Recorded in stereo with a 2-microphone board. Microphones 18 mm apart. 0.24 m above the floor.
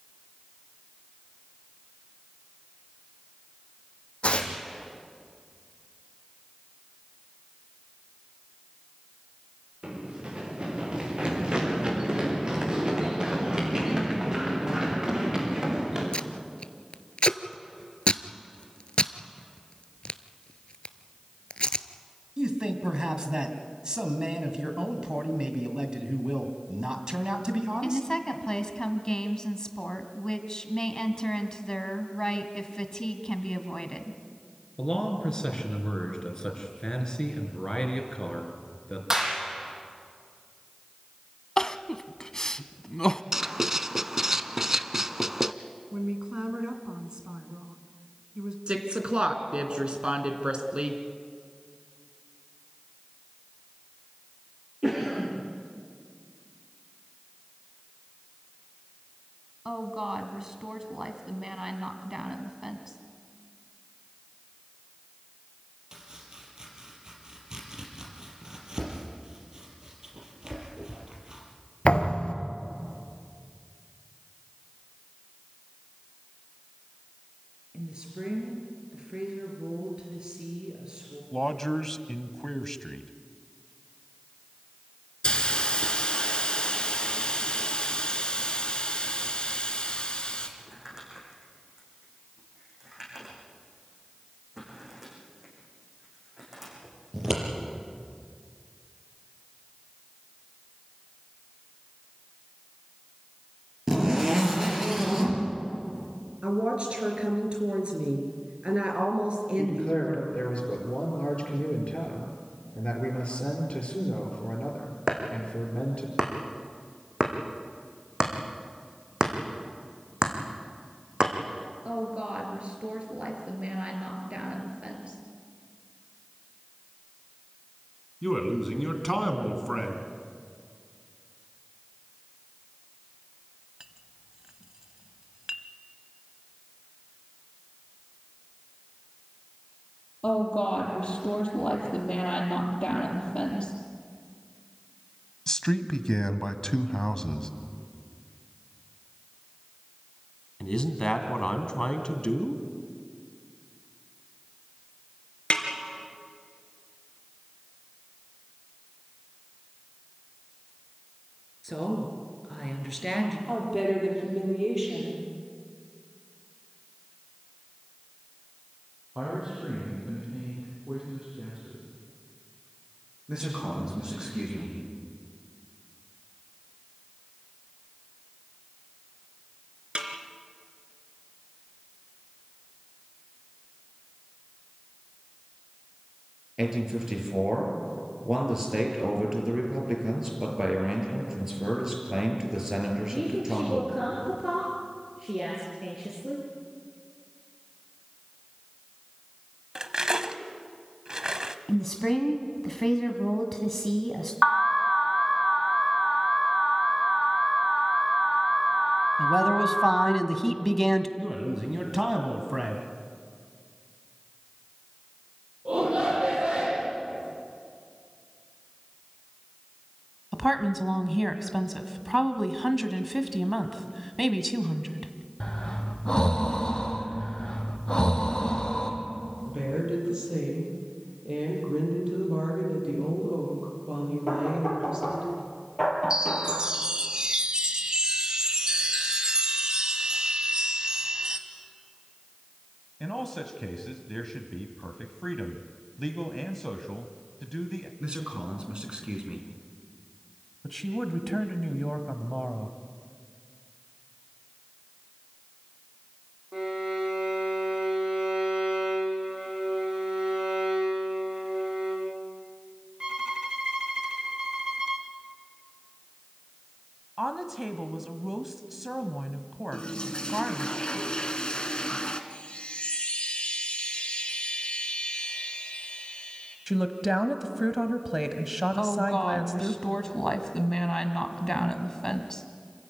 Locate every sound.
4.2 s tearing paper: 80° left, 3 m
9.8 s running footsteps: 70° right (ahead or behind), 5 m; by 16.0 s 35° right (ahead or behind), 8 m
16.1 s tape being pulled: 60° left (ahead or behind), 0.7 m
22.4 s a man speaking: 40° right (ahead or behind), 2 m
27.8 s a woman speaking: 40° left (ahead or behind), 1.9 m
34.8 s a man speaking: 40° left (ahead or behind), 3.5 m
39.1 s a clap: 35° right (ahead or behind), 7.5 m
41.6 s crying: 30° left (ahead or behind), 0.6 m
43.3 s writing: 30° right (ahead or behind), 0.6 m
45.9 s a woman speaking: 45° right (ahead or behind), 2.5 m
48.7 s a woman speaking: 55° right (ahead or behind), 2.5 m
54.8 s a cough: 20° right (ahead or behind), 8 m
59.6 s a woman speaking: 25° right (ahead or behind), 1.9 m
65.9 s chopping: 30° right (ahead or behind), 4 m
71.8 s a thud: 80° left, 2 m
77.7 s a woman speaking: 50° right (ahead or behind), 4 m
81.3 s a man speaking: 25° left (ahead or behind), 1.1 m
85.2 s a hiss: 55° left (ahead or behind), 2.5 m
90.6 s crumpling: 10° right (ahead or behind), 7.5 m
97.1 s scissors: 30° right (ahead or behind), 5.5 m
103.9 s a zipper: 30° right (ahead or behind), 5 m
106.4 s a woman speaking: 60° right (ahead or behind), 4 m
109.6 s a man speaking: 70° left (ahead or behind), 4.5 m
115.1 s chopping: 40° right (ahead or behind), 3 m
121.8 s a woman speaking: 70° right (ahead or behind), 4.5 m
128.2 s a man speaking: 10° left (ahead or behind), 3 m
133.8 s a clink: 35° right (ahead or behind), 0.7 m
140.2 s a woman speaking: 50° left (ahead or behind), 6 m
145.5 s a man speaking: 35° left (ahead or behind), 1.2 m
150.6 s a man speaking: 45° left (ahead or behind), 2 m
155.5 s a snare drum: 70° left (ahead or behind), 3 m
161.6 s a woman speaking: centre (ahead or behind), 4.5 m
163.5 s a woman speaking: 20° right (ahead or behind), 6.5 m
169.2 s a man speaking: 40° right (ahead or behind), 7 m
173.3 s a man speaking: 35° right (ahead or behind), 9.5 m
179.9 s a snare drum: 65° right (ahead or behind), 2.5 m
186.6 s a man speaking: 30° right (ahead or behind), 5.5 m
193.1 s a woman speaking: 15° right (ahead or behind), 4.5 m
199.8 s cutlery clinking: 35° right (ahead or behind), 1.0 m
201.7 s a woman speaking: 10° left (ahead or behind), 1.5 m
204.4 s an alarm: 5° left (ahead or behind), 0.7 m
209.2 s a man speaking: 10° left (ahead or behind), 1.3 m
211.2 s a man speaking: 15° right (ahead or behind), 1.7 m
215.7 s a shout: 75° right (ahead or behind), 8 m
220.3 s a woman speaking: centre (ahead or behind), 1.4 m
225.4 s breathing: 45° left (ahead or behind), 2.5 m
229.4 s a woman speaking: 60° right (ahead or behind), 7.5 m
234.3 s knocking: 5° left (ahead or behind), 4.5 m
236.1 s a chime: 45° right (ahead or behind), 1.1 m
243.0 s a man speaking: 15° left (ahead or behind), 1.2 m
248.0 s a man speaking: 50° right (ahead or behind), 3 m
250.6 s a man speaking: 10° left (ahead or behind), 1.5 m
256.5 s a violin: 45° right (ahead or behind), 6.5 m
263.0 s a violin: 40° right (ahead or behind), 2 m
267.2 s a woman speaking: 15° right (ahead or behind), 1.1 m
269.7 s a toilet flushing: 50° left (ahead or behind), 1.7 m
272.3 s a chime: 75° left (ahead or behind), 3 m
276.7 s a woman speaking: 15° right (ahead or behind), 1.1 m
278.8 s a woman speaking: 35° left (ahead or behind), 1.6 m